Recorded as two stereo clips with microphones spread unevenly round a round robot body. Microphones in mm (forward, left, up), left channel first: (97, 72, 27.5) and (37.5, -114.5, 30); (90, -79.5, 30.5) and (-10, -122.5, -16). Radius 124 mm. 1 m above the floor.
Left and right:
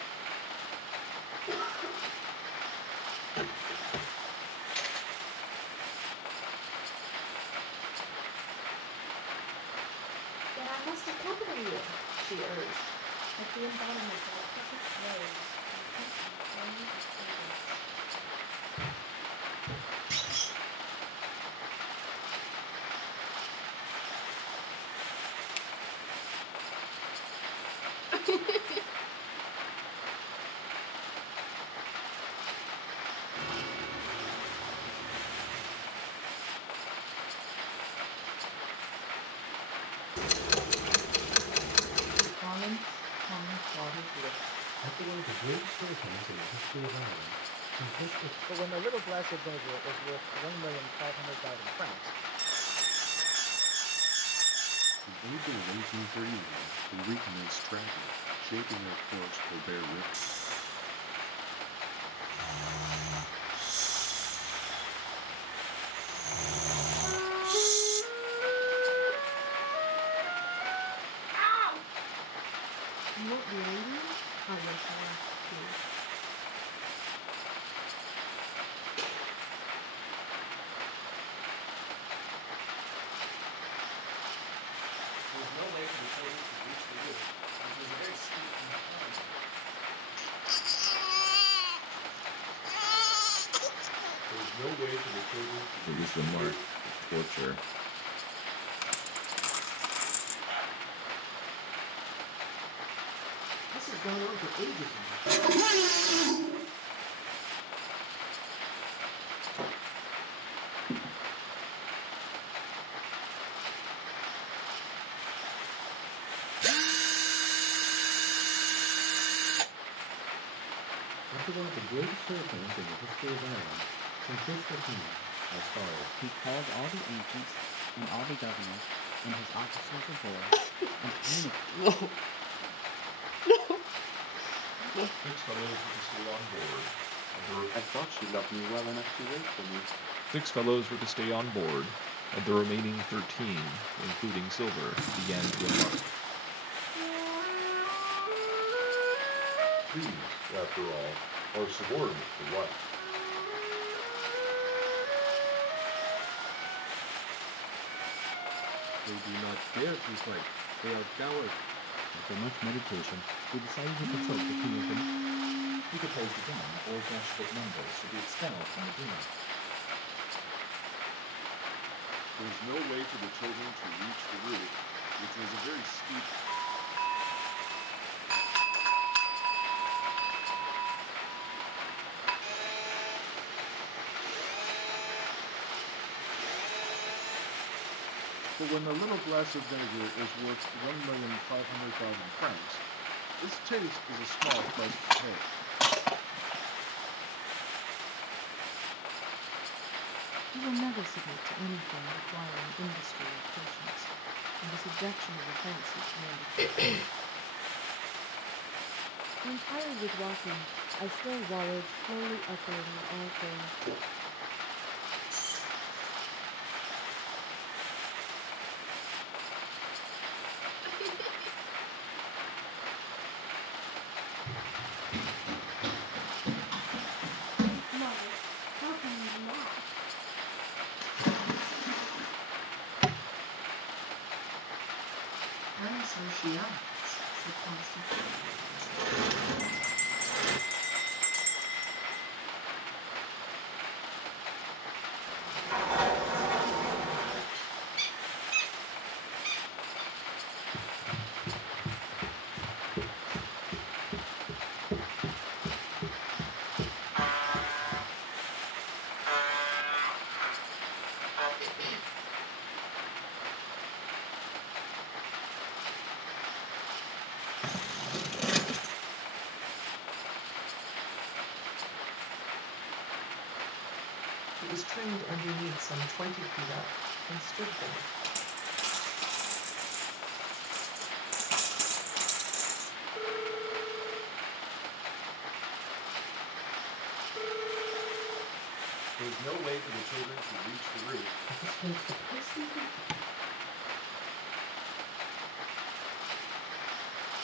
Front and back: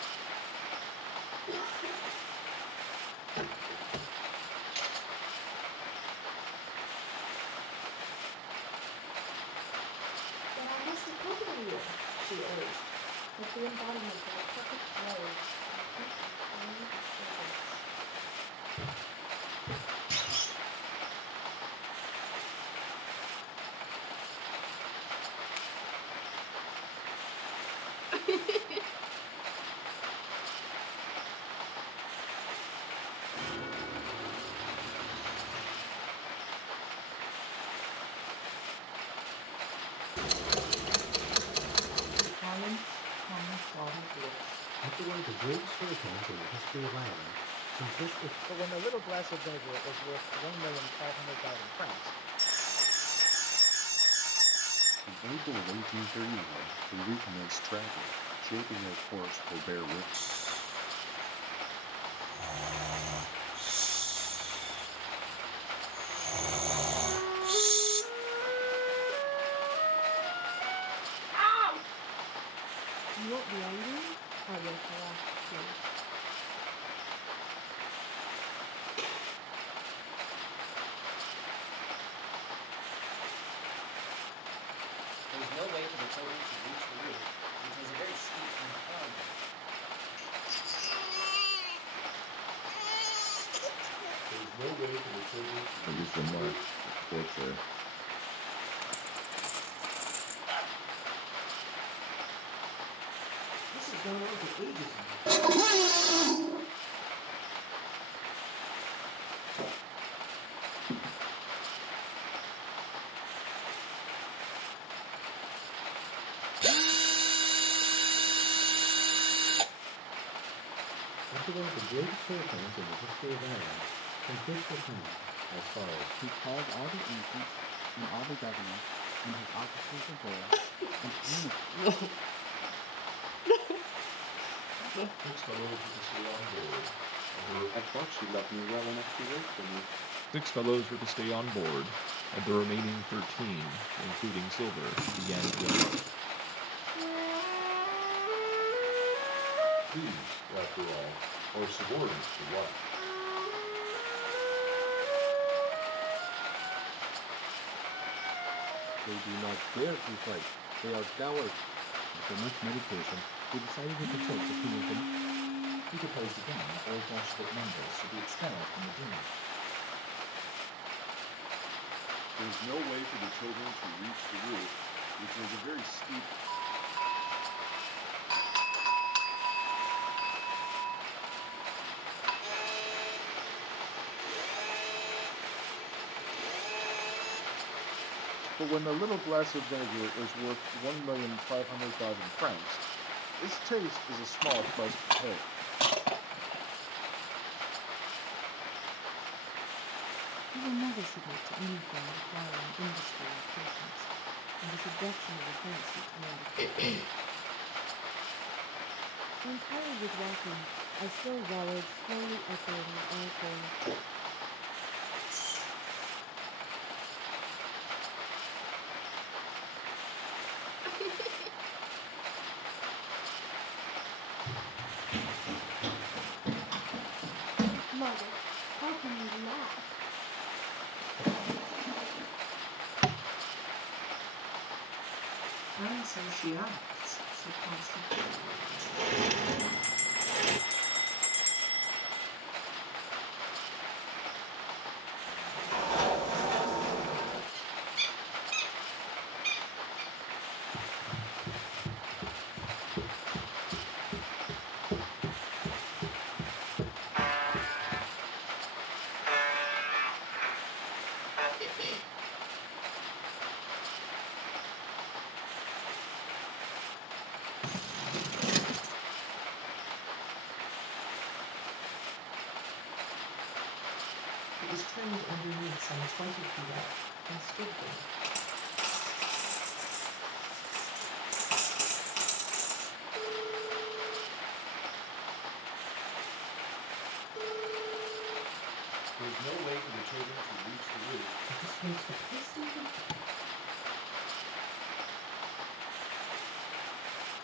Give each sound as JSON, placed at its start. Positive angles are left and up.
{"t": 1.5, "sound": "a cough", "azimuth_deg": 170, "distance_m": 3.0}
{"t": 3.4, "sound": "a bird", "azimuth_deg": 140, "distance_m": 1.0}
{"t": 4.7, "sound": "a camera shutter", "azimuth_deg": 155, "distance_m": 1.5}
{"t": 10.6, "sound": "a woman speaking", "azimuth_deg": 165, "distance_m": 4.0}
{"t": 13.4, "sound": "a woman speaking", "azimuth_deg": -145, "distance_m": 5.5}
{"t": 18.8, "sound": "a thud", "azimuth_deg": -125, "distance_m": 7.0}
{"t": 20.1, "sound": "a clunk", "azimuth_deg": -115, "distance_m": 9.0}
{"t": 25.6, "sound": "a finger snap", "azimuth_deg": 135, "distance_m": 0.8}
{"t": 28.1, "sound": "laughter", "azimuth_deg": 145, "distance_m": 0.9}
{"t": 33.3, "sound": "a chime", "azimuth_deg": -130, "distance_m": 5.5}
{"t": 40.2, "sound": "ticking", "azimuth_deg": 130, "distance_m": 1.1}
{"t": 42.4, "sound": "a woman speaking", "azimuth_deg": 180, "distance_m": 2.5}
{"t": 44.8, "sound": "a man speaking", "azimuth_deg": -135, "distance_m": 9.5}
{"t": 48.5, "sound": "a man speaking", "azimuth_deg": -45, "distance_m": 0.9}
{"t": 52.4, "sound": "an alarm", "azimuth_deg": -120, "distance_m": 2.5}
{"t": 55.1, "sound": "a man speaking", "azimuth_deg": -120, "distance_m": 1.3}
{"t": 60.1, "sound": "snoring", "azimuth_deg": -115, "distance_m": 1.8}
{"t": 67.0, "sound": "a flute", "azimuth_deg": -165, "distance_m": 1.9}
{"t": 71.3, "sound": "a shout", "azimuth_deg": -120, "distance_m": 4.5}
{"t": 73.2, "sound": "a woman speaking", "azimuth_deg": 115, "distance_m": 1.0}
{"t": 79.0, "sound": "a gunshot", "azimuth_deg": -160, "distance_m": 8.5}
{"t": 85.3, "sound": "a man speaking", "azimuth_deg": -135, "distance_m": 4.0}
{"t": 90.2, "sound": "a baby crying", "azimuth_deg": 55, "distance_m": 0.7}
{"t": 94.3, "sound": "a man speaking", "azimuth_deg": 155, "distance_m": 3.0}
{"t": 95.9, "sound": "a man speaking", "azimuth_deg": 95, "distance_m": 0.8}
{"t": 98.8, "sound": "a dropped coin", "azimuth_deg": 115, "distance_m": 0.6}
{"t": 100.5, "sound": "a dog barking", "azimuth_deg": -155, "distance_m": 8.0}
{"t": 103.7, "sound": "a man speaking", "azimuth_deg": 150, "distance_m": 3.0}
{"t": 105.3, "sound": "a scream", "azimuth_deg": -125, "distance_m": 3.0}
{"t": 109.5, "sound": "a door slam", "azimuth_deg": 175, "distance_m": 5.0}
{"t": 110.9, "sound": "a thud", "azimuth_deg": 175, "distance_m": 1.5}
{"t": 116.6, "sound": "a drill", "azimuth_deg": -105, "distance_m": 0.6}
{"t": 121.3, "sound": "a man speaking", "azimuth_deg": -175, "distance_m": 3.0}
{"t": 126.2, "sound": "a man speaking", "azimuth_deg": 115, "distance_m": 0.6}
{"t": 130.5, "sound": "crying", "azimuth_deg": 35, "distance_m": 0.9}
{"t": 135.2, "sound": "a man speaking", "azimuth_deg": 170, "distance_m": 6.0}
{"t": 137.7, "sound": "a man speaking", "azimuth_deg": 150, "distance_m": 1.7}
{"t": 140.3, "sound": "a man speaking", "azimuth_deg": 160, "distance_m": 0.7}
{"t": 145.0, "sound": "scissors", "azimuth_deg": -90, "distance_m": 2.5}
{"t": 146.9, "sound": "a flute", "azimuth_deg": -150, "distance_m": 1.8}
{"t": 149.9, "sound": "a man speaking", "azimuth_deg": 170, "distance_m": 4.0}
{"t": 152.9, "sound": "a flute", "azimuth_deg": -120, "distance_m": 7.5}
{"t": 159.1, "sound": "a man speaking", "azimuth_deg": -135, "distance_m": 1.2}
{"t": 162.1, "sound": "a man speaking", "azimuth_deg": 125, "distance_m": 0.6}
{"t": 164.0, "sound": "a phone buzzing", "azimuth_deg": -175, "distance_m": 2.0}
{"t": 165.9, "sound": "a man speaking", "azimuth_deg": -170, "distance_m": 3.5}
{"t": 172.4, "sound": "a man speaking", "azimuth_deg": -130, "distance_m": 1.7}
{"t": 176.5, "sound": "a doorbell", "azimuth_deg": -175, "distance_m": 2.5}
{"t": 182.4, "sound": "a phone buzzing", "azimuth_deg": -135, "distance_m": 9.5}
{"t": 188.6, "sound": "a man speaking", "azimuth_deg": -115, "distance_m": 1.3}
{"t": 194.4, "sound": "crushing", "azimuth_deg": 160, "distance_m": 5.5}
{"t": 200.5, "sound": "a woman speaking", "azimuth_deg": 160, "distance_m": 1.1}
{"t": 206.6, "sound": "a cough", "azimuth_deg": 40, "distance_m": 1.2}
{"t": 209.4, "sound": "a woman speaking", "azimuth_deg": 170, "distance_m": 0.6}
{"t": 213.8, "sound": "a door slam", "azimuth_deg": -140, "distance_m": 9.5}
{"t": 215.3, "sound": "keys jangling", "azimuth_deg": -165, "distance_m": 5.0}
{"t": 220.8, "sound": "laughter", "azimuth_deg": -100, "distance_m": 1.9}
{"t": 224.5, "sound": "running footsteps", "azimuth_deg": -90, "distance_m": 1.1}
{"t": 227.9, "sound": "a woman speaking", "azimuth_deg": -135, "distance_m": 3.0}
{"t": 231.0, "sound": "a splash", "azimuth_deg": 110, "distance_m": 0.5}
{"t": 233.0, "sound": "tapping", "azimuth_deg": -170, "distance_m": 0.8}
{"t": 235.8, "sound": "a woman speaking", "azimuth_deg": -105, "distance_m": 8.0}
{"t": 238.1, "sound": "a sliding door", "azimuth_deg": -135, "distance_m": 1.0}
{"t": 239.6, "sound": "a bell", "azimuth_deg": -175, "distance_m": 1.9}
{"t": 245.3, "sound": "a sliding door", "azimuth_deg": 175, "distance_m": 5.0}
{"t": 247.5, "sound": "a bird", "azimuth_deg": -145, "distance_m": 6.0}
{"t": 250.7, "sound": "running footsteps", "azimuth_deg": 155, "distance_m": 4.0}
{"t": 257.1, "sound": "a buzzer", "azimuth_deg": -150, "distance_m": 3.5}
{"t": 261.6, "sound": "a cough", "azimuth_deg": -135, "distance_m": 10.0}
{"t": 267.6, "sound": "scissors", "azimuth_deg": 160, "distance_m": 1.3}
{"t": 274.6, "sound": "a woman speaking", "azimuth_deg": 165, "distance_m": 3.5}
{"t": 278.2, "sound": "a dropped coin", "azimuth_deg": -155, "distance_m": 6.5}
{"t": 283.1, "sound": "a phone ringing", "azimuth_deg": 180, "distance_m": 4.5}
{"t": 289.2, "sound": "a man speaking", "azimuth_deg": 160, "distance_m": 5.5}
{"t": 291.5, "sound": "a woman speaking", "azimuth_deg": 150, "distance_m": 3.0}
{"t": 293.1, "sound": "tapping", "azimuth_deg": -30, "distance_m": 0.7}